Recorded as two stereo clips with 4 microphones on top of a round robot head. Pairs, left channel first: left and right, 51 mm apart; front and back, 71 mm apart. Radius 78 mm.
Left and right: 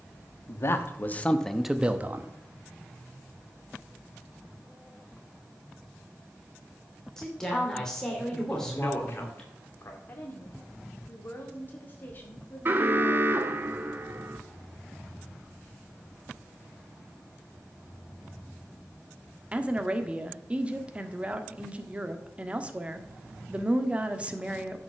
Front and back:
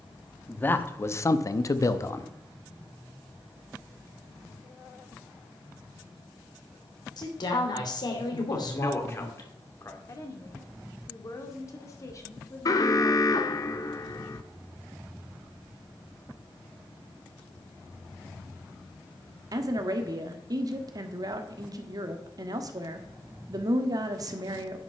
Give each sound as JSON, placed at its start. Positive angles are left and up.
{"t": 0.5, "sound": "a man speaking", "azimuth_deg": 60, "distance_m": 1.3}
{"t": 7.2, "sound": "a woman speaking", "azimuth_deg": 10, "distance_m": 2.5}
{"t": 8.5, "sound": "a man speaking", "azimuth_deg": 45, "distance_m": 2.0}
{"t": 10.1, "sound": "a woman speaking", "azimuth_deg": 35, "distance_m": 2.0}
{"t": 12.7, "sound": "an alarm", "azimuth_deg": -40, "distance_m": 0.9}
{"t": 19.5, "sound": "a woman speaking", "azimuth_deg": -155, "distance_m": 1.4}